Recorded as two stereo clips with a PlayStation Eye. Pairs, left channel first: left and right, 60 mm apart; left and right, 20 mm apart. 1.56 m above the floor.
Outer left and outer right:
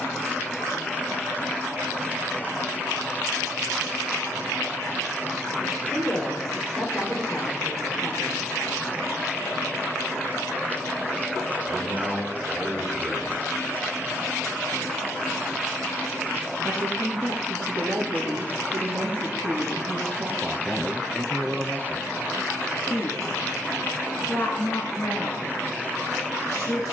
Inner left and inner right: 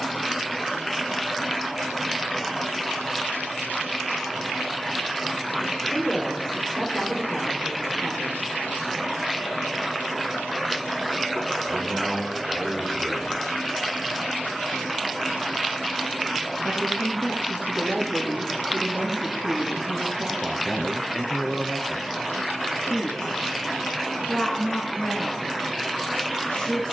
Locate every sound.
5.9 s a woman speaking: 15° left (ahead or behind), 7 m
11.6 s a man speaking: 20° right (ahead or behind), 6 m
16.6 s a woman speaking: 85° right, 2.5 m
20.4 s a man speaking: 5° right (ahead or behind), 0.8 m
22.9 s a woman speaking: 45° left (ahead or behind), 2.5 m